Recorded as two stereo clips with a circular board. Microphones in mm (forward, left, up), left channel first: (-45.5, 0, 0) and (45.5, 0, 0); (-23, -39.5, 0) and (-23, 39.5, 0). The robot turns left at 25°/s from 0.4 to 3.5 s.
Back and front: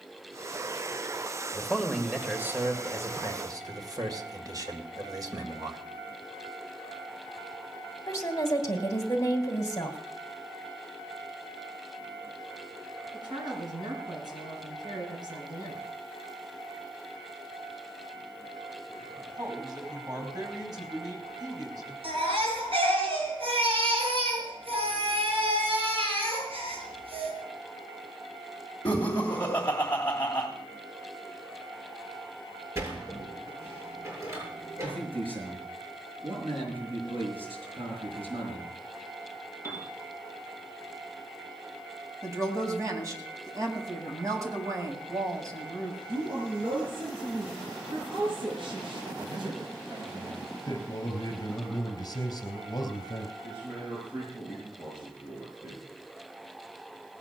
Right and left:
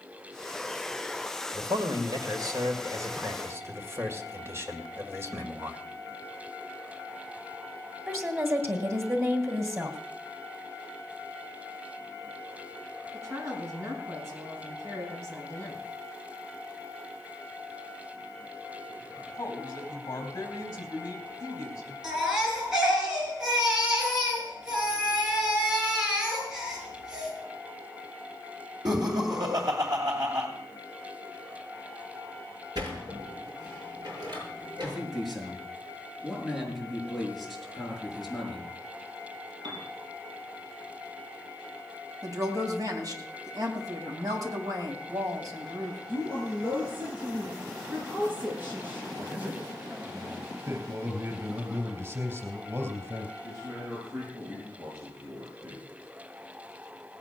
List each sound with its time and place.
1.5 s a man speaking: 90° left, 2 m; by 5.8 s 40° left, 2 m
8.1 s a woman speaking: 135° left, 2 m
13.1 s a woman speaking: 35° left, 6.5 m
19.2 s a man speaking: 40° right, 4 m
22.0 s a baby crying: 10° left, 5.5 m
28.9 s laughter: 100° left, 3 m
32.8 s a sliding door: 55° left, 6.5 m
34.8 s a man speaking: straight ahead, 6 m
39.6 s a piano: 60° left, 5 m
42.2 s a woman speaking: 50° left, 3.5 m
46.1 s a woman speaking: 25° left, 6 m
49.1 s a man speaking: 20° left, 3 m
50.7 s a man speaking: 140° left, 3 m
53.4 s a man speaking: 30° left, 7.5 m